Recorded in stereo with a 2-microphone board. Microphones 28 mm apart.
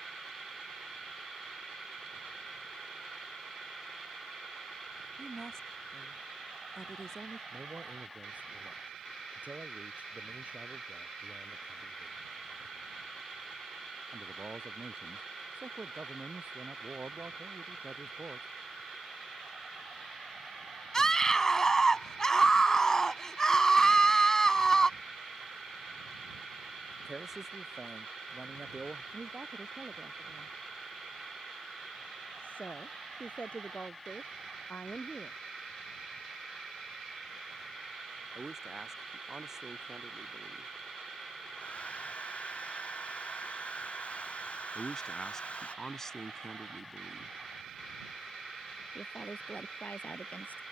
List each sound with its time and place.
5.2 s a woman speaking: 20° left (ahead or behind)
7.5 s a man speaking: 65° right (ahead or behind)
14.1 s a man speaking: 60° right (ahead or behind)
20.9 s a scream: 20° left (ahead or behind)
27.1 s a man speaking: 10° right (ahead or behind)
29.1 s a woman speaking: 25° right (ahead or behind)
32.4 s a woman speaking: 55° left (ahead or behind)
38.4 s a man speaking: 15° right (ahead or behind)
41.6 s a hair dryer: 55° left (ahead or behind)
44.8 s a man speaking: 20° left (ahead or behind)
49.0 s a woman speaking: 70° left (ahead or behind)